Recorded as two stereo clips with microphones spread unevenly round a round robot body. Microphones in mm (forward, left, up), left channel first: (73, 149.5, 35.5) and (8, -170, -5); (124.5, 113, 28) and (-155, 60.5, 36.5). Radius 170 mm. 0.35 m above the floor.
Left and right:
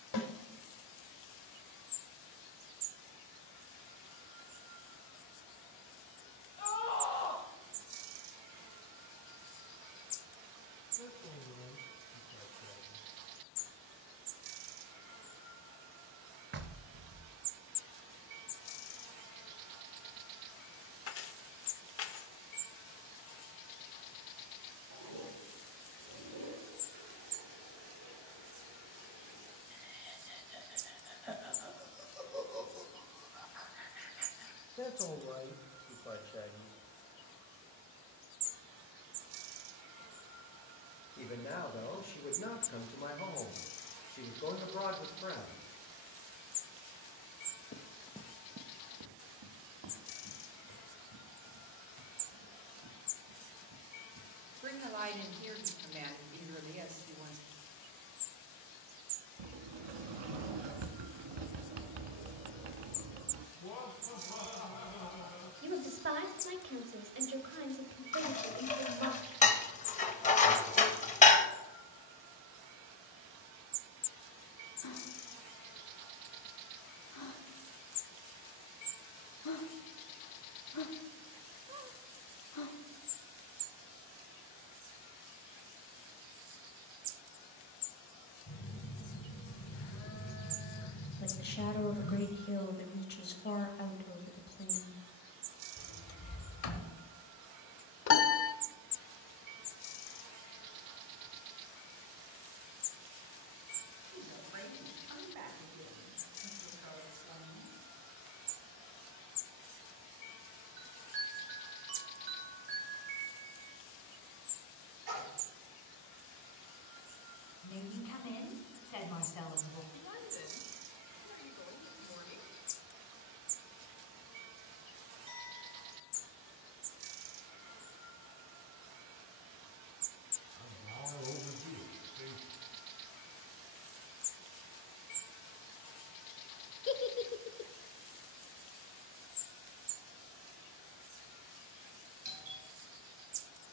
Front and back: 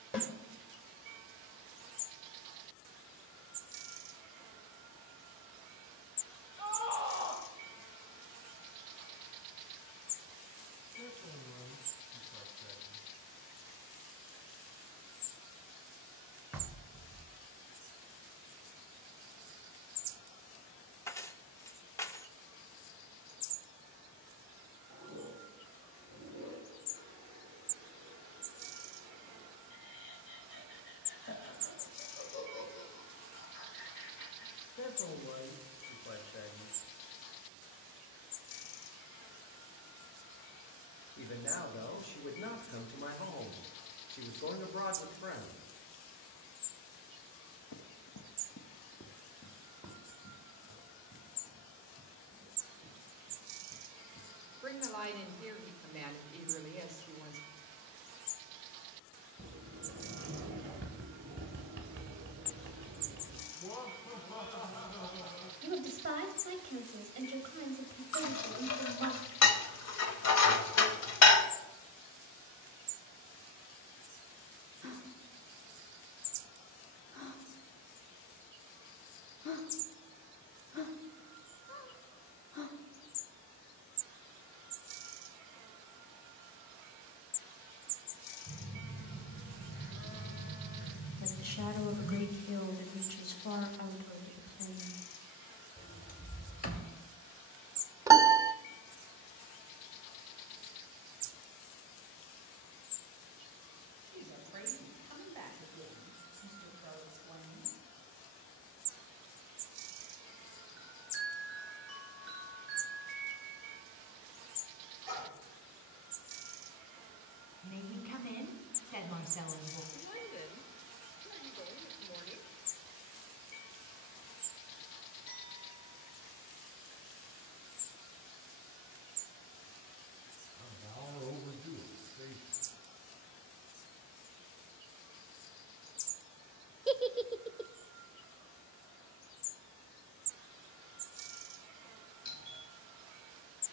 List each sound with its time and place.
0.1 s a snare drum: 55° left, 3.5 m
6.6 s a scream: 5° left, 5.5 m
11.0 s a man speaking: 80° left, 2.5 m
16.5 s knocking: 90° right, 0.7 m
21.1 s keys jangling: 80° left, 0.6 m
24.9 s a toilet flushing: 95° right, 4 m
29.7 s laughter: 20° right, 1.9 m
34.8 s a man speaking: 5° right, 1.4 m
41.2 s a man speaking: 25° left, 1.3 m
47.7 s running footsteps: 25° left, 1.4 m; by 54.5 s 105° right, 10 m
54.6 s a woman speaking: 80° right, 1.5 m
59.4 s a sliding door: 110° right, 0.7 m
63.5 s laughter: 85° left, 2 m
65.6 s a woman speaking: 115° right, 1.5 m
68.1 s dishes clattering: 10° left, 1.0 m
74.8 s a gasp: 50° left, 3 m
81.7 s a squeak: 40° right, 1.1 m
88.5 s a phone buzzing: 55° left, 3 m
91.2 s a woman speaking: 20° left, 2.0 m
95.8 s a sliding door: 60° left, 1.7 m
98.1 s a piano: 115° left, 0.5 m
104.0 s a woman speaking: 105° right, 1.8 m
110.8 s a chime: 115° right, 3 m
115.1 s a splash: 90° right, 5 m
117.6 s a woman speaking: 65° left, 2.5 m
119.9 s a woman speaking: 60° left, 1.5 m
125.3 s a clink: 30° right, 4.5 m
130.5 s a man speaking: 120° right, 2 m
136.9 s a giggle: 100° left, 0.6 m
142.2 s a doorbell: 45° right, 3 m